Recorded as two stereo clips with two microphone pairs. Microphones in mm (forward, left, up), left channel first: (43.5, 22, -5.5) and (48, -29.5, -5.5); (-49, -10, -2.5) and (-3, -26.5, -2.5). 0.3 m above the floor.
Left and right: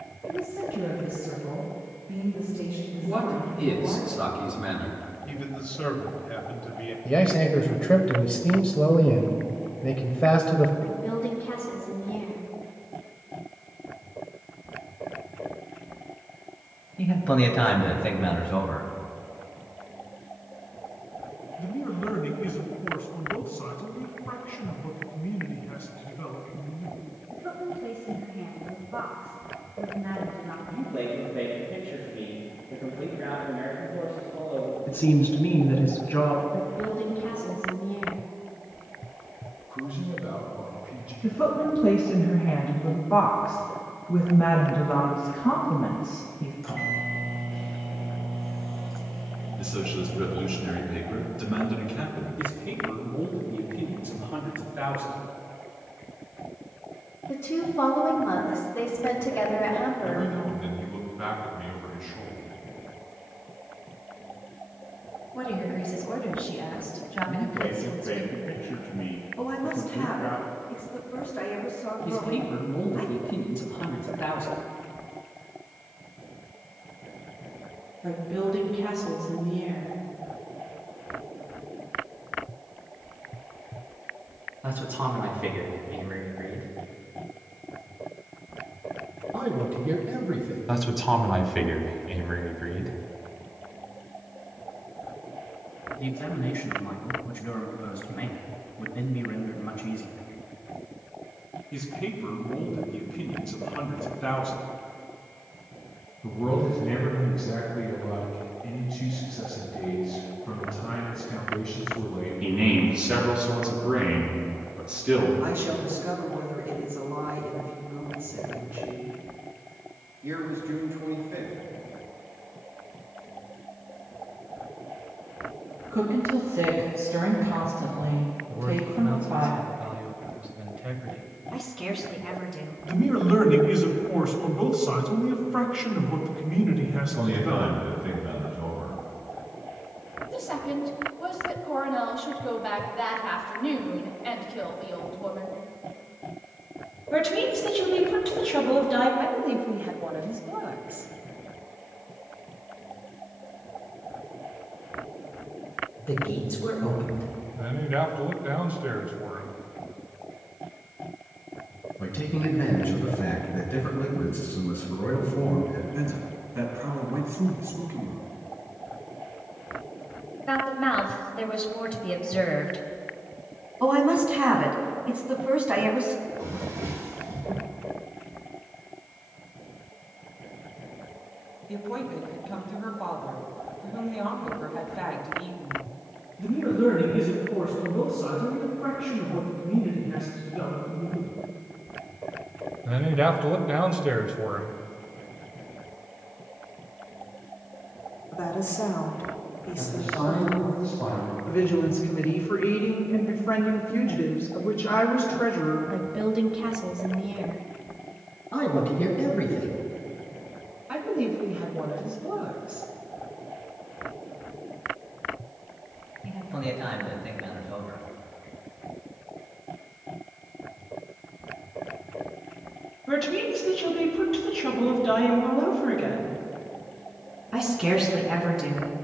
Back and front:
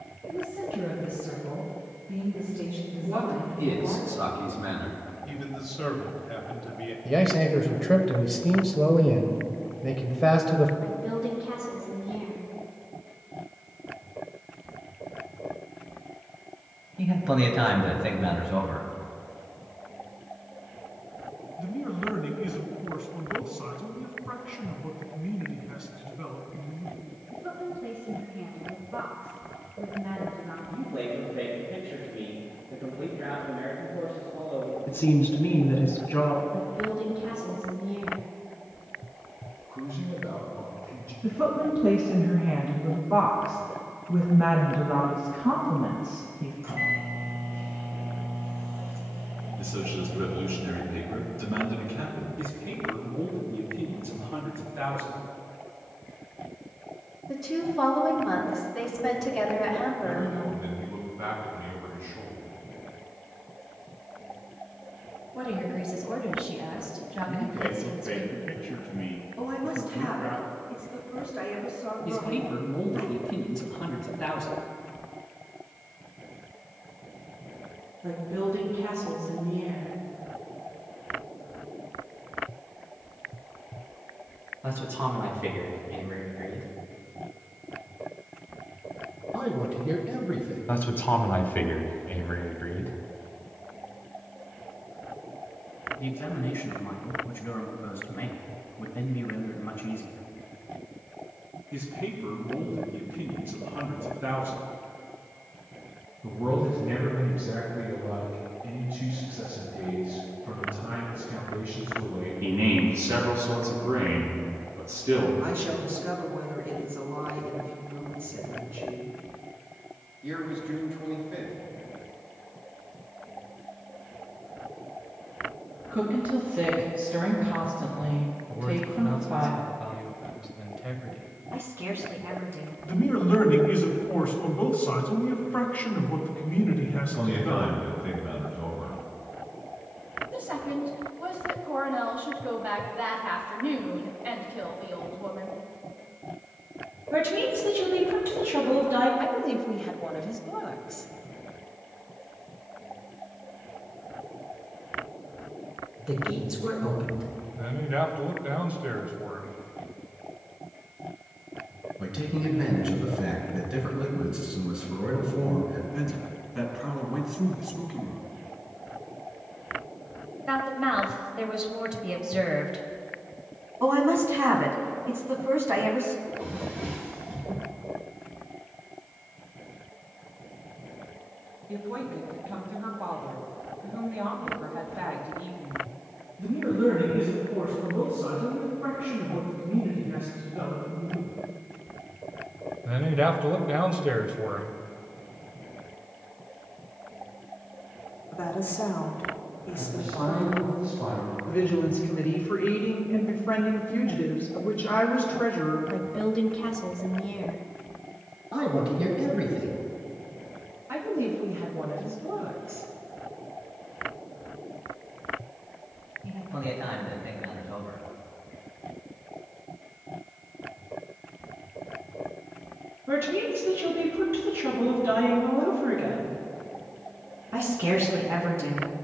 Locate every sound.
0.2 s a woman speaking: 65° right, 2.5 m; by 4.0 s 25° right, 5 m
3.0 s a man speaking: 15° right, 3.5 m
5.2 s a man speaking: 65° left, 1.7 m
7.0 s a man speaking: 75° left, 1.0 m
10.8 s a woman speaking: 45° left, 3.5 m
17.0 s a man speaking: 45° left, 1.9 m
21.6 s a man speaking: 55° left, 2 m
27.3 s a woman speaking: 55° right, 3.5 m
30.7 s a man speaking: 25° right, 3.5 m
34.9 s a woman speaking: 130° left, 2.5 m
36.5 s a woman speaking: 45° left, 4.5 m
39.7 s a man speaking: 25° right, 4 m
41.2 s a woman speaking: 30° left, 2 m
46.6 s a microwave: 10° left, 3 m
49.6 s a man speaking: 15° right, 4 m
52.4 s a man speaking: 35° right, 4 m
57.3 s a woman speaking: 70° left, 2.5 m
60.0 s a man speaking: straight ahead, 4 m
65.3 s a woman speaking: 45° left, 2.5 m
67.3 s a man speaking: 50° left, 1.9 m
69.4 s a woman speaking: 40° left, 3.5 m
72.0 s a man speaking: 80° left, 2 m
78.0 s a woman speaking: straight ahead, 4 m
84.6 s a man speaking: 45° right, 3 m
89.3 s a man speaking: 75° right, 1.2 m
90.7 s a man speaking: 170° right, 1.3 m
96.0 s a man speaking: 135° left, 2 m
101.7 s a man speaking: 20° left, 3.5 m
106.2 s a man speaking: 20° left, 2.5 m
112.4 s a man speaking: 15° right, 4.5 m
115.4 s a woman speaking: 50° right, 3.5 m
120.2 s a man speaking: 70° right, 4 m
125.9 s a woman speaking: 70° right, 4.5 m
128.5 s a man speaking: 85° right, 1.4 m
131.5 s a woman speaking: 5° left, 2 m
132.8 s a man speaking: 155° right, 1.4 m
136.8 s a man speaking: 65° right, 2.0 m
140.3 s a woman speaking: 10° left, 1.7 m
147.1 s a woman speaking: 15° left, 4 m
149.2 s a woman speaking: 115° right, 1.3 m
156.0 s a man speaking: 55° left, 3 m
157.6 s a man speaking: 55° right, 1.3 m
162.0 s a man speaking: 55° left, 3.5 m
165.9 s a man speaking: 95° right, 3.5 m
170.5 s a woman speaking: 45° left, 1.5 m
173.8 s a woman speaking: 30° right, 1.9 m
176.2 s a drawer: 65° right, 3.5 m
181.7 s a woman speaking: 10° left, 2 m
186.4 s a man speaking: 10° left, 3 m
192.8 s a man speaking: 45° right, 0.9 m
198.3 s a woman speaking: 120° left, 2.5 m
199.8 s a man speaking: 35° left, 4.5 m
201.4 s a woman speaking: 115° left, 2.5 m
205.9 s a woman speaking: 130° right, 1.0 m
208.5 s a man speaking: 50° left, 4 m
210.9 s a woman speaking: 20° right, 2.5 m
216.2 s a man speaking: 15° right, 2.5 m
223.1 s a woman speaking: 10° left, 4 m
227.5 s a woman speaking: 5° right, 3.5 m